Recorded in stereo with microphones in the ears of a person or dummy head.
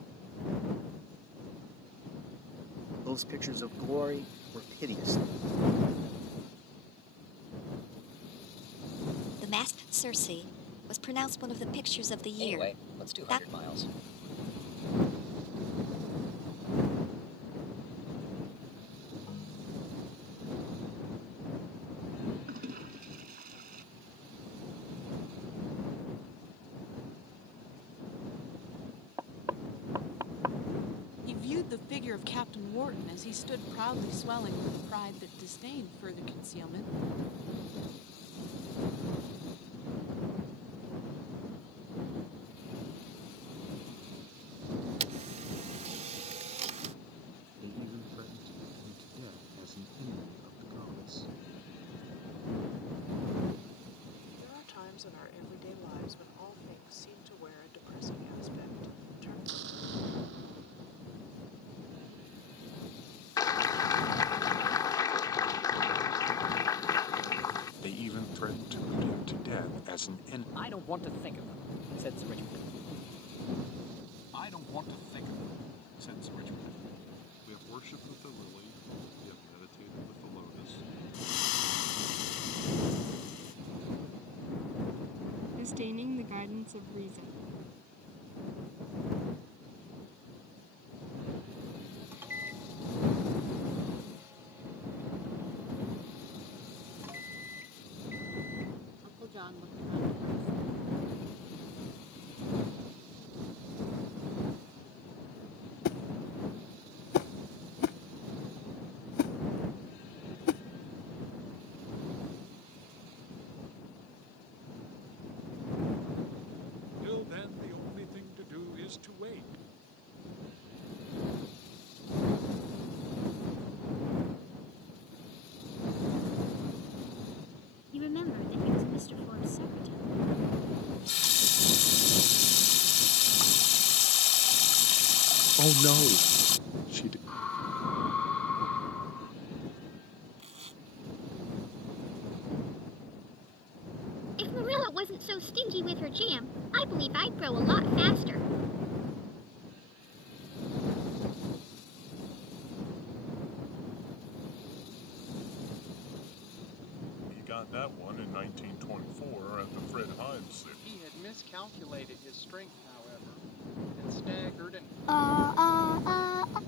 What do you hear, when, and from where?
3.0 s a man speaking: 20° right (ahead or behind)
9.4 s a woman speaking: 30° left (ahead or behind)
12.4 s a man speaking: 30° left (ahead or behind)
19.1 s a ringtone: 30° left (ahead or behind)
22.5 s a toilet flushing: 55° right (ahead or behind)
29.2 s knocking: 15° right (ahead or behind)
31.3 s a woman speaking: 55° left (ahead or behind)
45.0 s a camera shutter: 40° right (ahead or behind)
47.6 s a man speaking: 30° right (ahead or behind)
54.4 s a woman speaking: 85° left
59.5 s an explosion: 70° right (ahead or behind)
63.4 s a clap: 25° left (ahead or behind)
67.8 s a man speaking: 30° left (ahead or behind)
70.5 s a man speaking: 15° left (ahead or behind)
74.3 s a man speaking: 30° left (ahead or behind)
77.5 s a man speaking: 40° left (ahead or behind)
81.1 s a splash: 75° left (ahead or behind)
85.6 s a woman speaking: 35° right (ahead or behind)
92.1 s a microwave: 15° right (ahead or behind)
99.0 s a woman speaking: 20° right (ahead or behind)
105.8 s a whoosh: 55° left (ahead or behind)
117.0 s a man speaking: 70° right (ahead or behind)
127.9 s a woman speaking: 40° left (ahead or behind)
130.8 s a running tap: 35° left (ahead or behind)
135.6 s a man speaking: 40° left (ahead or behind)
137.3 s a scream: 10° left (ahead or behind)
140.4 s tearing paper: 30° right (ahead or behind)
144.4 s a woman speaking: 10° right (ahead or behind)
157.3 s a man speaking: 55° left (ahead or behind)
160.8 s a woman speaking: 5° left (ahead or behind)
165.1 s singing: 30° left (ahead or behind)